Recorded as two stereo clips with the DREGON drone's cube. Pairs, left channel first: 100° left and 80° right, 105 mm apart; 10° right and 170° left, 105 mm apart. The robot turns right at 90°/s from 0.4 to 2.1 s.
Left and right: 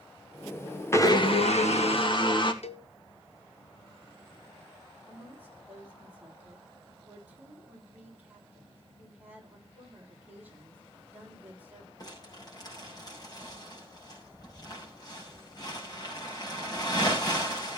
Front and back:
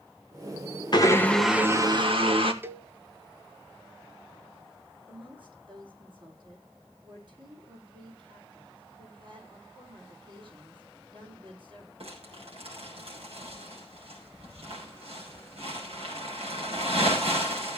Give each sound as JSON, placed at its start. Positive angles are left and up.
{"t": 0.9, "sound": "a blender", "azimuth_deg": 35, "distance_m": 2.0}
{"t": 2.6, "sound": "a cowbell", "azimuth_deg": 105, "distance_m": 0.9}
{"t": 5.1, "sound": "a woman speaking", "azimuth_deg": -155, "distance_m": 7.0}
{"t": 12.0, "sound": "crumpling", "azimuth_deg": 150, "distance_m": 7.0}